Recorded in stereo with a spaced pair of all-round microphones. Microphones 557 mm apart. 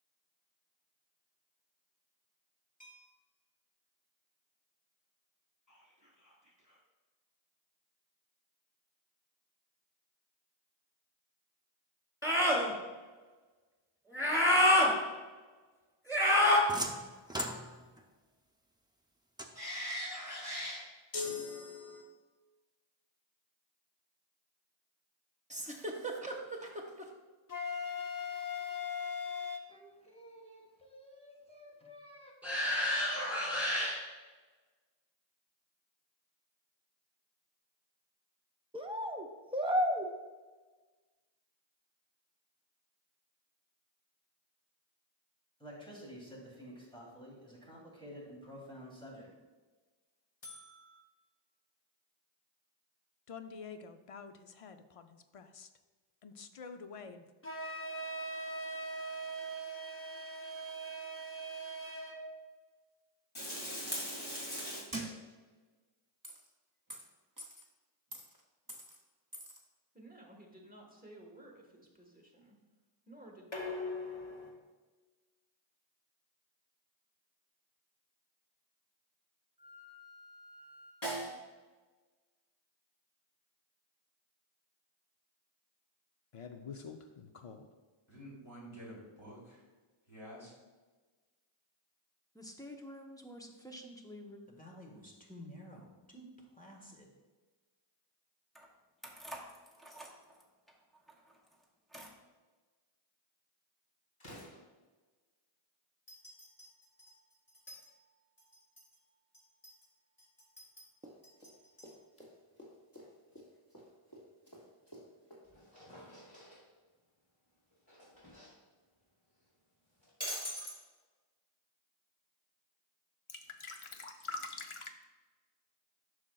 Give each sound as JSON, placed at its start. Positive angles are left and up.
{"t": 2.8, "sound": "a bell", "side_deg": 15, "distance_m": 1.4}
{"t": 5.7, "sound": "whispering", "side_deg": -35, "distance_m": 3.0}
{"t": 12.2, "sound": "a scream", "side_deg": 5, "distance_m": 2.5}
{"t": 16.7, "sound": "a cupboard door", "side_deg": -10, "distance_m": 0.6}
{"t": 19.6, "sound": "a shout", "side_deg": 35, "distance_m": 3.5}
{"t": 21.1, "sound": "a chime", "side_deg": 75, "distance_m": 0.9}
{"t": 25.5, "sound": "a giggle", "side_deg": -15, "distance_m": 0.8}
{"t": 27.5, "sound": "a flute", "side_deg": 35, "distance_m": 0.7}
{"t": 29.7, "sound": "singing", "side_deg": 10, "distance_m": 0.8}
{"t": 32.4, "sound": "a shout", "side_deg": 10, "distance_m": 2.5}
{"t": 38.7, "sound": "a bird", "side_deg": -10, "distance_m": 0.5}
{"t": 45.6, "sound": "a man speaking", "side_deg": 10, "distance_m": 3.0}
{"t": 50.4, "sound": "a buzzer", "side_deg": 85, "distance_m": 1.0}
{"t": 53.3, "sound": "a woman speaking", "side_deg": 75, "distance_m": 0.6}
{"t": 57.4, "sound": "a flute", "side_deg": 25, "distance_m": 0.8}
{"t": 63.4, "sound": "frying", "side_deg": 85, "distance_m": 2.5}
{"t": 64.9, "sound": "a thud", "side_deg": -35, "distance_m": 1.4}
{"t": 66.2, "sound": "a dropped coin", "side_deg": -35, "distance_m": 1.1}
{"t": 70.0, "sound": "a woman speaking", "side_deg": -15, "distance_m": 1.4}
{"t": 73.5, "sound": "dishes clattering", "side_deg": 55, "distance_m": 1.3}
{"t": 79.6, "sound": "a flute", "side_deg": -35, "distance_m": 1.6}
{"t": 81.0, "sound": "a snare drum", "side_deg": 80, "distance_m": 3.0}
{"t": 86.3, "sound": "a man speaking", "side_deg": 70, "distance_m": 0.6}
{"t": 88.1, "sound": "a man speaking", "side_deg": 55, "distance_m": 3.0}
{"t": 92.3, "sound": "a woman speaking", "side_deg": 5, "distance_m": 0.8}
{"t": 94.5, "sound": "a man speaking", "side_deg": 15, "distance_m": 1.5}
{"t": 98.5, "sound": "keys jangling", "side_deg": 0, "distance_m": 1.1}
{"t": 104.2, "sound": "an explosion", "side_deg": 60, "distance_m": 3.0}
{"t": 106.1, "sound": "a clink", "side_deg": 70, "distance_m": 3.0}
{"t": 111.0, "sound": "running footsteps", "side_deg": -15, "distance_m": 1.8}
{"t": 115.4, "sound": "a squeak", "side_deg": 40, "distance_m": 2.5}
{"t": 120.2, "sound": "breaking glass", "side_deg": 10, "distance_m": 2.0}
{"t": 123.3, "sound": "dripping", "side_deg": 60, "distance_m": 0.7}